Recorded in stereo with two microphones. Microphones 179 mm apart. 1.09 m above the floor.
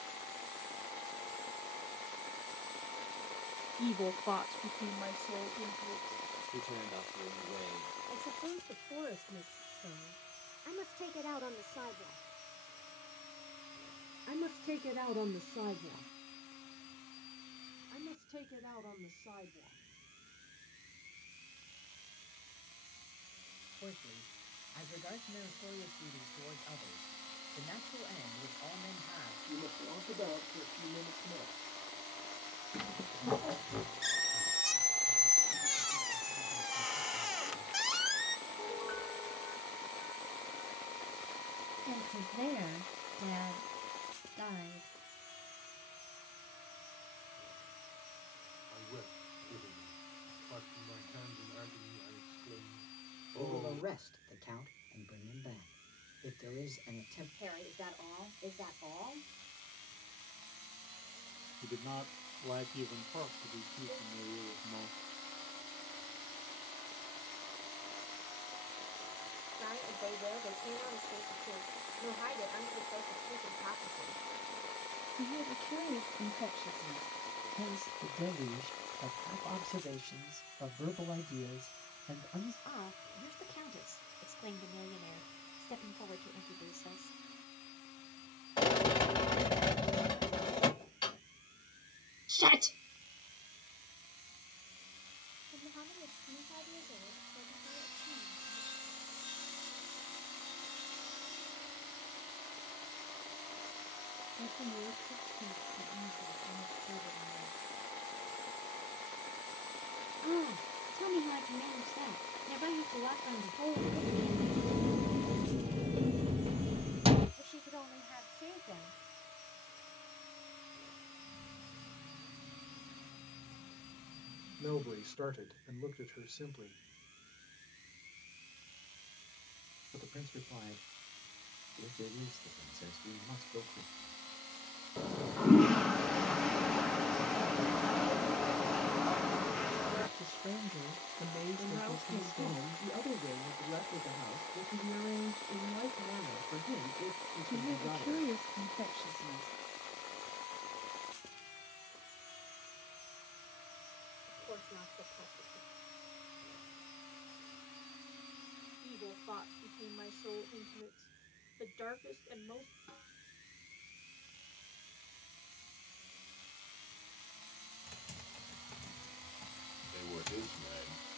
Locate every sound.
3.8 s a woman speaking: 30° left (ahead or behind), 0.5 m; by 6.2 s 15° right (ahead or behind), 2.5 m
6.5 s a man speaking: 35° right (ahead or behind), 1.2 m
8.1 s a woman speaking: 20° right (ahead or behind), 0.9 m
10.7 s a woman speaking: 15° right (ahead or behind), 0.7 m
14.3 s a woman speaking: 55° right (ahead or behind), 0.8 m
17.9 s a woman speaking: 20° right (ahead or behind), 2.0 m
23.8 s a man speaking: 10° left (ahead or behind), 1.6 m
29.5 s a man speaking: 40° right (ahead or behind), 3 m
32.7 s a squeak: centre (ahead or behind), 0.7 m
38.5 s a piano: 5° left (ahead or behind), 1.7 m
41.9 s a woman speaking: 45° right (ahead or behind), 0.9 m
48.7 s a man speaking: 5° right (ahead or behind), 2 m
53.3 s a man speaking: 20° right (ahead or behind), 2 m
57.4 s a woman speaking: 20° right (ahead or behind), 2.5 m
61.6 s a man speaking: 40° right (ahead or behind), 1.3 m
63.9 s a cowbell: 25° right (ahead or behind), 1.2 m
69.6 s a woman speaking: 25° right (ahead or behind), 5.5 m
75.1 s a woman speaking: 5° left (ahead or behind), 1.2 m
77.6 s a man speaking: 25° right (ahead or behind), 5 m
82.7 s a woman speaking: 35° left (ahead or behind), 1.0 m
88.6 s a rattle: 25° left (ahead or behind), 1.3 m
92.3 s a shout: 20° right (ahead or behind), 0.5 m
95.5 s a woman speaking: 5° right (ahead or behind), 2 m
97.6 s sawing: 25° right (ahead or behind), 5 m
104.4 s a woman speaking: 10° left (ahead or behind), 1.6 m
110.2 s a woman speaking: 40° right (ahead or behind), 1.0 m
113.8 s a sliding door: 35° right (ahead or behind), 0.6 m
117.4 s a woman speaking: centre (ahead or behind), 0.8 m
121.2 s keys jangling: 50° right (ahead or behind), 1.2 m
124.6 s a man speaking: 25° right (ahead or behind), 1.7 m
129.9 s a man speaking: 20° right (ahead or behind), 1.9 m
135.0 s a toilet flushing: 5° left (ahead or behind), 0.6 m
140.2 s a woman speaking: 45° right (ahead or behind), 2.5 m
141.6 s a woman speaking: 5° right (ahead or behind), 3 m
147.5 s a woman speaking: centre (ahead or behind), 1.3 m
154.3 s a woman speaking: 15° right (ahead or behind), 5.5 m
158.8 s a woman speaking: 10° right (ahead or behind), 4 m
162.9 s a snare drum: 15° right (ahead or behind), 4.5 m
167.9 s typing on a keyboard: centre (ahead or behind), 2.0 m
169.9 s a man speaking: 25° right (ahead or behind), 3 m